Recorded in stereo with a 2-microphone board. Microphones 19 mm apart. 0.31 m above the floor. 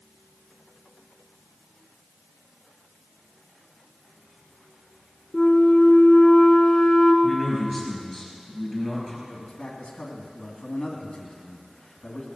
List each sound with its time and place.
5.3 s a flute: 40° left (ahead or behind), 1.8 m
7.2 s a man speaking: 5° left (ahead or behind), 4.5 m
9.3 s a man speaking: 55° left (ahead or behind), 2.5 m